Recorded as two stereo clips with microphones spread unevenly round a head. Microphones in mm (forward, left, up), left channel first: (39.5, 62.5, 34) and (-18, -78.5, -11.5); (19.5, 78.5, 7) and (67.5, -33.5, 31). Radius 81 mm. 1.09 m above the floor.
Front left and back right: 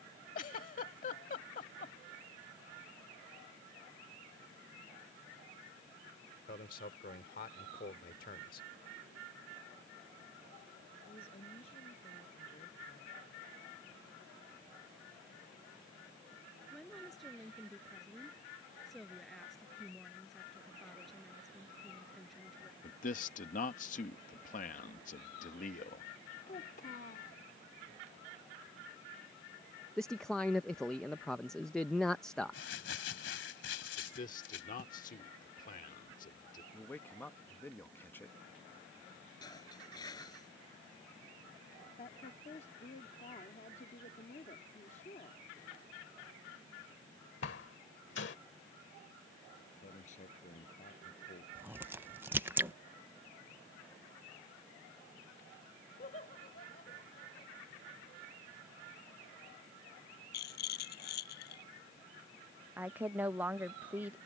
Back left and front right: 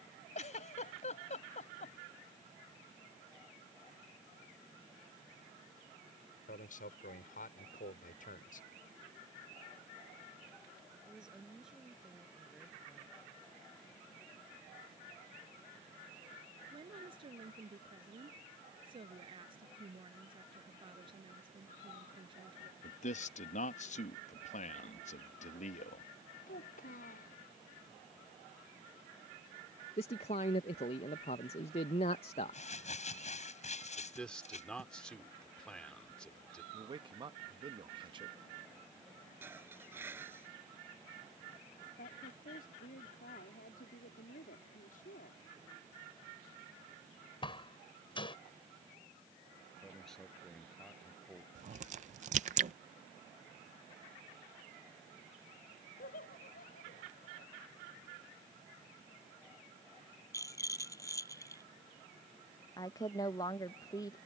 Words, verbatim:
Felt himself growing hot and cold by turns. It was unusually bad and very quiet. When will Mister Lincoln be president? Sylvia asked a few mornings after her father's announcement of the intention to... But this did not suit the plans of DeLeo. This decline of Italy in the provinces did not stop. But this did not suit the plans of De... You'll wake him up, then you'll catch it. But the first weird cry had to do with the murder, you're sure? Felt himself growing hot and cold. I could no longer plead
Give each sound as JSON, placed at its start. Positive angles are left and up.
{"t": 0.3, "sound": "a giggle", "azimuth_deg": 85}
{"t": 6.5, "sound": "a man speaking", "azimuth_deg": 105}
{"t": 11.1, "sound": "a woman speaking", "azimuth_deg": 15}
{"t": 16.7, "sound": "a woman speaking", "azimuth_deg": -20}
{"t": 22.8, "sound": "a man speaking", "azimuth_deg": 115}
{"t": 26.5, "sound": "a child speaking", "azimuth_deg": 115}
{"t": 30.0, "sound": "a man speaking", "azimuth_deg": 160}
{"t": 32.5, "sound": "crumpling", "azimuth_deg": 85}
{"t": 34.0, "sound": "a man speaking", "azimuth_deg": 30}
{"t": 36.7, "sound": "a man speaking", "azimuth_deg": -15}
{"t": 39.4, "sound": "dishes clattering", "azimuth_deg": 5}
{"t": 42.0, "sound": "a woman speaking", "azimuth_deg": 120}
{"t": 47.4, "sound": "a door slam", "azimuth_deg": 60}
{"t": 49.8, "sound": "a man speaking", "azimuth_deg": 25}
{"t": 51.5, "sound": "a crack", "azimuth_deg": -45}
{"t": 56.0, "sound": "laughter", "azimuth_deg": 110}
{"t": 60.3, "sound": "a rattle", "azimuth_deg": 50}
{"t": 62.8, "sound": "a woman speaking", "azimuth_deg": 175}